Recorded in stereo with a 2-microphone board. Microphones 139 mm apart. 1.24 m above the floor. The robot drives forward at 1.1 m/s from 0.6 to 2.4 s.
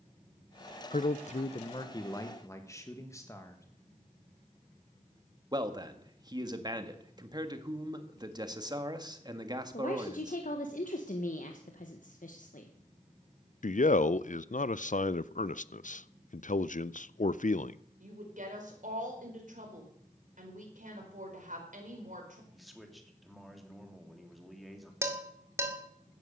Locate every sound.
0.9 s a man speaking: 55° left (ahead or behind), 0.6 m; by 3.6 s 20° left (ahead or behind), 1.6 m
5.5 s a man speaking: 30° right (ahead or behind), 1.6 m
9.7 s a woman speaking: 70° left (ahead or behind), 1.4 m
13.6 s a man speaking: 65° left (ahead or behind), 0.5 m
18.0 s a woman speaking: 70° right (ahead or behind), 4.5 m
22.5 s a man speaking: centre (ahead or behind), 3 m
25.0 s dishes clattering: 20° right (ahead or behind), 2.5 m